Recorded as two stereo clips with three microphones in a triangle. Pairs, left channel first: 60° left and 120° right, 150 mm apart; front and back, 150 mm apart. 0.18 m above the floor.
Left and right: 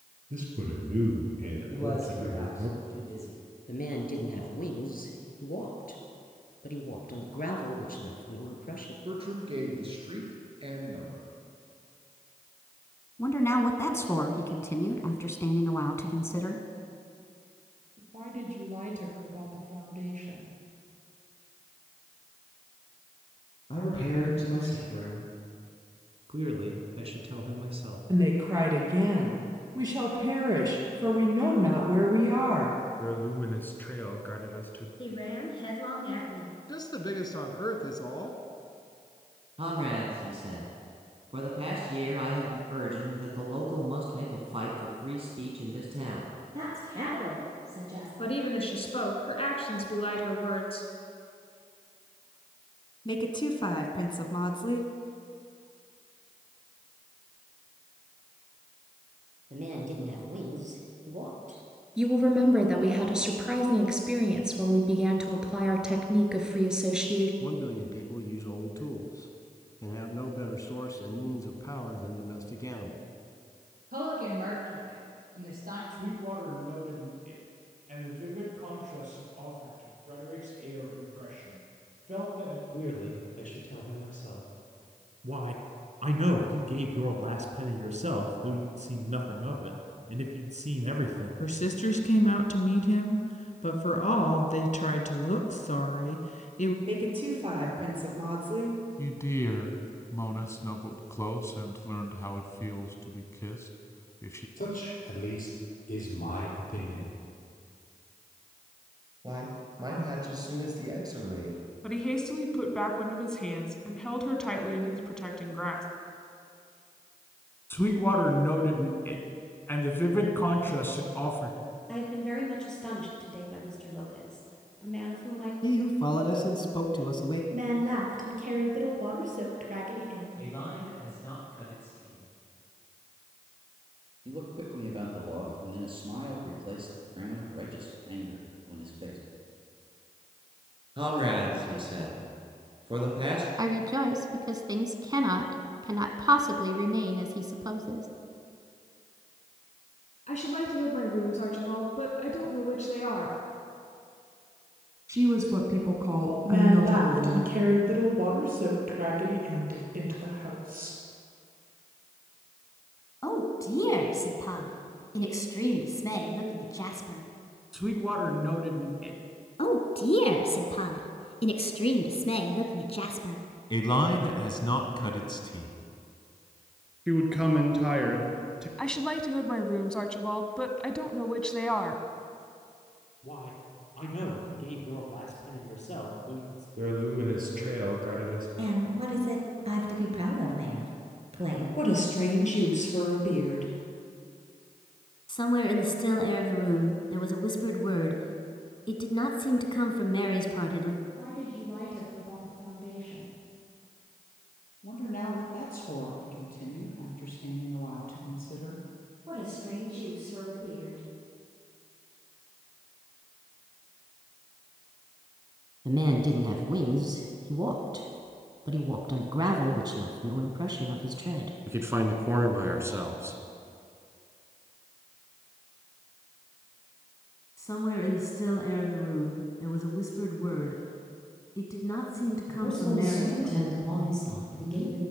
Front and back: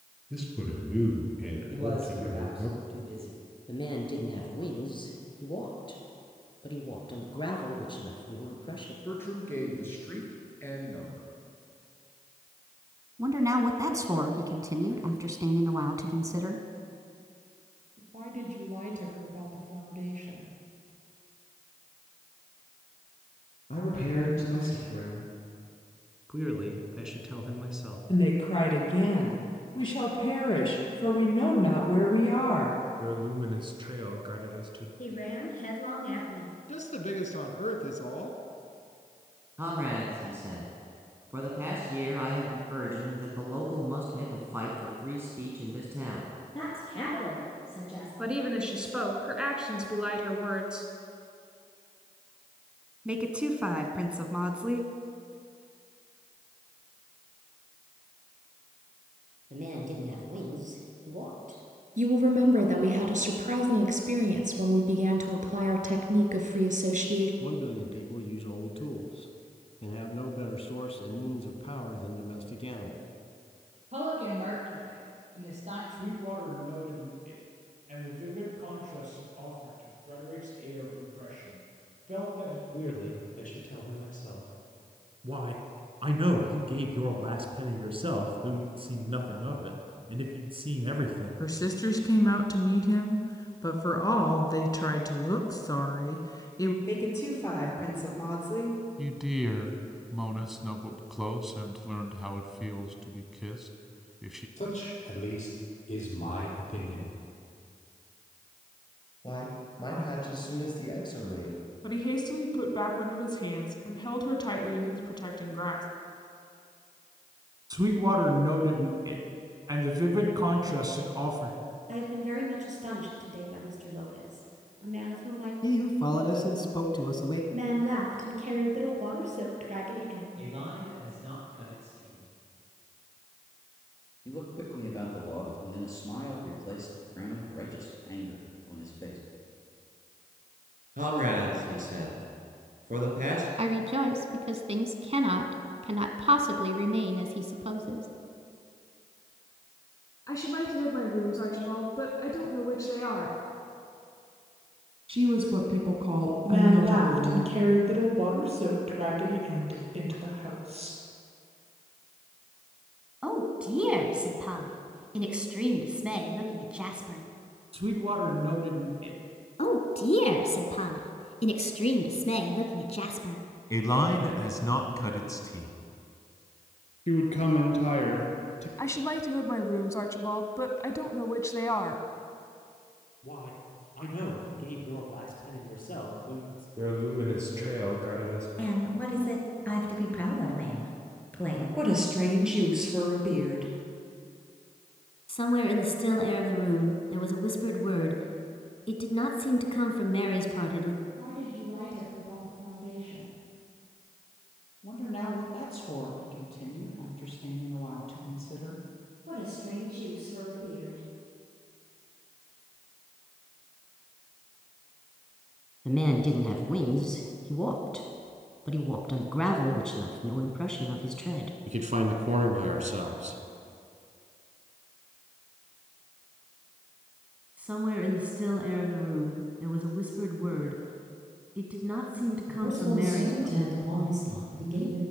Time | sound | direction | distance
0.3 | a man speaking | 90° right | 3.5 m
1.7 | a man speaking | 130° left | 5.5 m
3.7 | a woman speaking | 55° left | 3 m
9.0 | a man speaking | 75° right | 3.5 m
13.2 | a woman speaking | 125° left | 1.4 m
18.0 | a woman speaking | 150° right | 3.5 m
23.7 | a man speaking | 25° left | 2.5 m
26.3 | a man speaking | 95° right | 2 m
28.1 | a woman speaking | 55° right | 3 m
33.0 | a man speaking | 135° left | 2 m
35.0 | a woman speaking | 10° left | 3 m
36.7 | a woman speaking | 5° left | 1.6 m
39.6 | a man speaking | 115° right | 1.8 m
46.5 | a woman speaking | 70° right | 3.5 m
48.2 | a woman speaking | 95° left | 2.5 m
53.0 | a woman speaking | 100° left | 1.5 m
59.5 | a woman speaking | 150° right | 3 m
62.0 | a woman speaking | 155° left | 2.5 m
67.4 | a man speaking | 5° left | 1.5 m
73.9 | a woman speaking | 140° right | 5.5 m
75.9 | a man speaking | 150° right | 4.5 m
82.7 | a man speaking | 30° left | 4.5 m
85.2 | a man speaking | 140° right | 2.0 m
91.4 | a woman speaking | 60° left | 1.6 m
96.8 | a woman speaking | 70° right | 4.5 m
99.0 | a man speaking | 95° left | 1.3 m
104.6 | a man speaking | 40° left | 5.5 m
109.2 | a man speaking | 60° right | 4 m
111.8 | a woman speaking | 20° right | 1.7 m
117.7 | a man speaking | 130° left | 1.9 m
121.9 | a woman speaking | 145° left | 3.5 m
125.6 | a man speaking | 35° left | 1.6 m
127.5 | a woman speaking | 145° right | 4.5 m
130.4 | a man speaking | 135° left | 7 m
134.2 | a man speaking | 65° right | 3.5 m
141.0 | a man speaking | 170° right | 3 m
143.6 | a woman speaking | 170° right | 1.4 m
150.3 | a woman speaking | 65° left | 1.7 m
155.1 | a woman speaking | 175° right | 1.6 m
156.4 | a woman speaking | 135° right | 4.5 m
163.2 | a woman speaking | 105° left | 1.8 m
167.7 | a man speaking | 155° left | 2 m
169.6 | a woman speaking | 25° left | 1.5 m
173.7 | a man speaking | 45° left | 1.5 m
177.1 | a man speaking | 35° right | 2.5 m
178.8 | a woman speaking | 15° right | 1.1 m
183.2 | a man speaking | 20° left | 4 m
186.8 | a man speaking | 110° right | 4 m
188.6 | a woman speaking | 80° right | 3.5 m
191.8 | a woman speaking | 95° left | 3.5 m
195.3 | a woman speaking | 25° left | 1.7 m
201.0 | a woman speaking | 140° left | 3 m
204.8 | a woman speaking | 50° left | 5.5 m
209.3 | a woman speaking | straight behind | 6 m
215.8 | a woman speaking | 80° right | 1.2 m
221.7 | a man speaking | 175° left | 1.7 m
227.6 | a woman speaking | 105° left | 1.4 m
232.5 | a man speaking | 145° left | 5 m